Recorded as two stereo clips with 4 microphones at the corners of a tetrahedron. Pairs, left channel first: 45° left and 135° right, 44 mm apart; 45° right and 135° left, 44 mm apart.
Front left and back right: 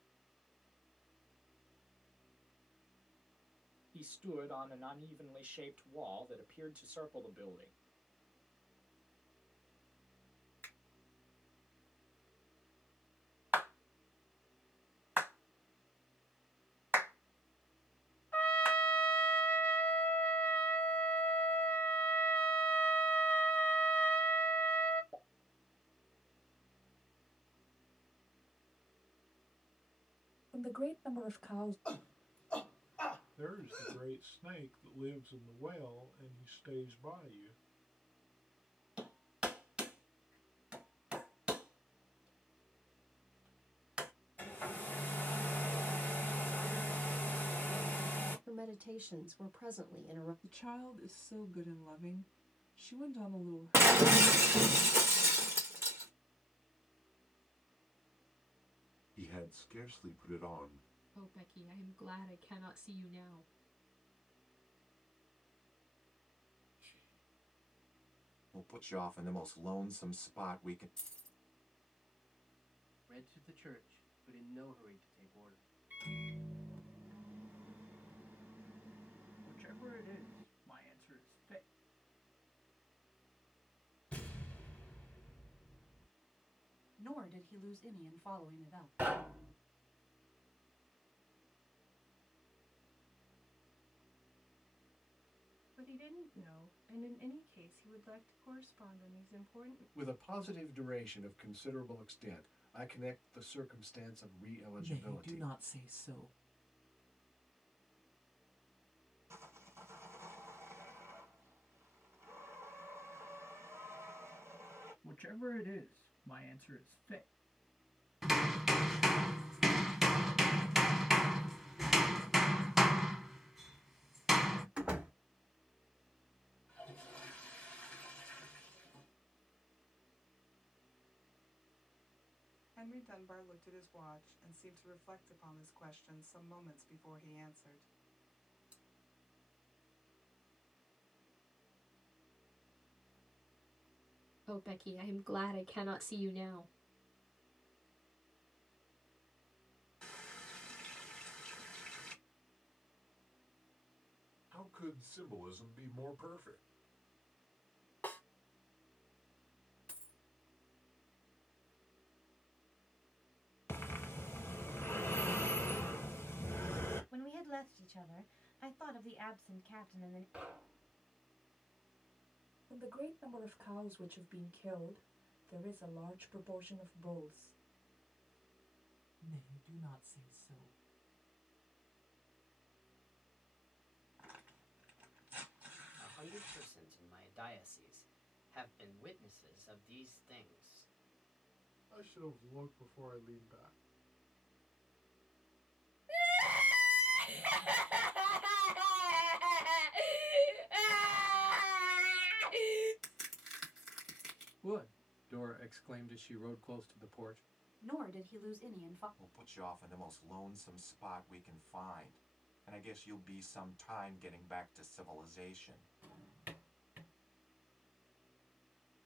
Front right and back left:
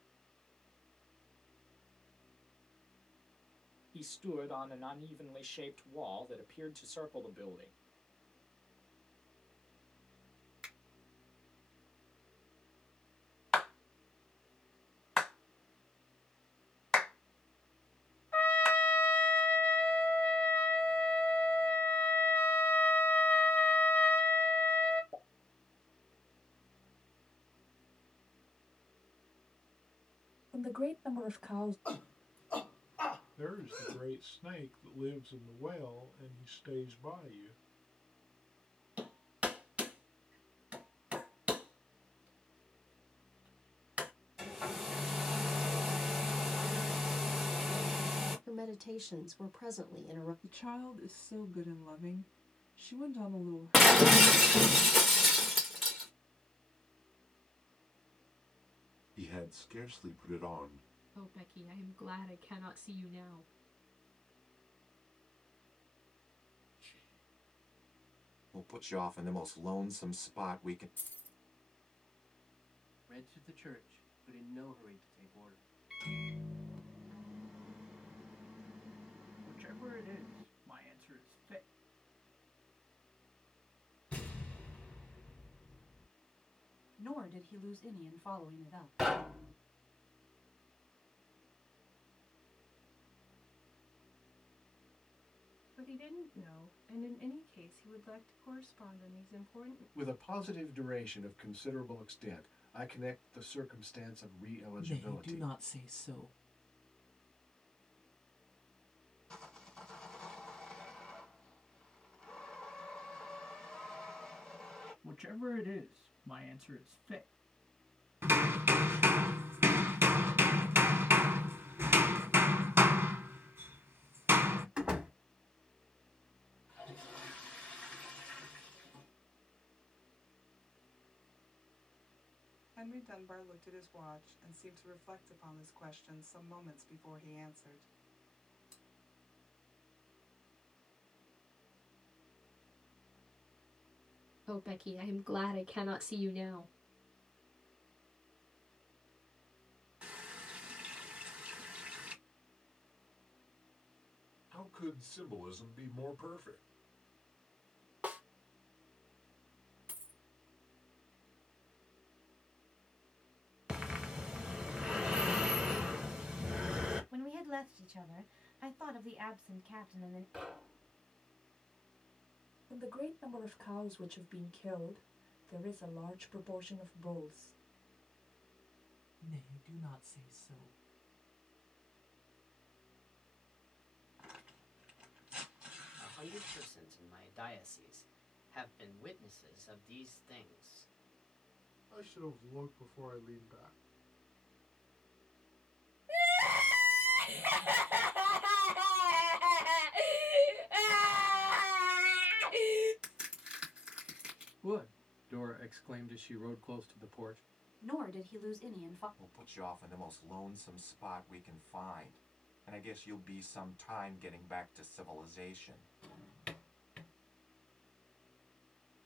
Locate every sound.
3.9 s a man speaking: 130° right, 1.0 m
10.6 s a finger snap: 60° left, 1.1 m
13.5 s a clap: 120° right, 1.7 m
18.3 s a trumpet: 5° right, 0.6 m
25.1 s a pop: 25° right, 1.0 m
30.5 s a woman speaking: 110° left, 0.9 m
31.9 s a shout: 10° right, 1.3 m
33.4 s a man speaking: 115° right, 1.6 m
39.0 s hammering: 170° left, 1.6 m
44.4 s a hair dryer: 50° left, 1.6 m
48.5 s a woman speaking: 150° right, 1.1 m
50.4 s a woman speaking: 25° right, 1.7 m
53.7 s breaking glass: 135° right, 0.9 m
59.2 s a man speaking: 75° left, 1.7 m
61.1 s a woman speaking: 165° left, 1.6 m
66.8 s whispering: 110° right, 1.7 m
68.5 s a man speaking: 40° left, 1.1 m
71.0 s keys jangling: 25° right, 1.2 m
73.1 s a man speaking: 120° right, 1.0 m
75.9 s a microwave: 155° right, 1.1 m
79.4 s a man speaking: 100° left, 1.3 m
84.1 s an explosion: 5° right, 1.4 m
87.0 s a woman speaking: 20° right, 1.7 m
89.0 s knocking: 145° right, 1.6 m
95.8 s a woman speaking: 100° right, 1.5 m
100.0 s a man speaking: 25° right, 1.3 m
104.8 s a woman speaking: 115° right, 1.9 m
109.3 s sawing: 115° right, 1.2 m
115.0 s a man speaking: 65° left, 2.0 m
118.2 s hammering: 140° left, 0.5 m
124.8 s a door slam: 175° left, 0.9 m
126.7 s a toilet flushing: 5° right, 1.5 m
132.8 s a woman speaking: straight ahead, 1.5 m
138.7 s chewing: 160° right, 1.8 m
144.5 s a woman speaking: 115° left, 1.4 m
150.0 s a running tap: 100° left, 0.8 m
154.5 s a man speaking: 110° right, 1.4 m
158.0 s a snare drum: 85° left, 0.7 m
159.9 s a dropped coin: 105° left, 0.8 m
163.7 s breathing: 65° left, 1.2 m
167.1 s a woman speaking: 95° left, 1.2 m
170.3 s knocking: 150° right, 1.3 m
172.7 s a woman speaking: 110° right, 1.2 m
179.2 s a woman speaking: 130° right, 1.8 m
184.2 s tearing paper: 170° right, 1.4 m
186.0 s a man speaking: 100° right, 1.5 m
191.9 s a man speaking: 125° right, 1.5 m
196.1 s crying: 170° left, 1.1 m
203.0 s a crack: 140° left, 1.6 m
204.6 s a man speaking: 110° left, 1.2 m
207.8 s a woman speaking: 120° right, 1.4 m
209.2 s a man speaking: 20° right, 1.4 m
216.0 s a drawer: 105° right, 1.3 m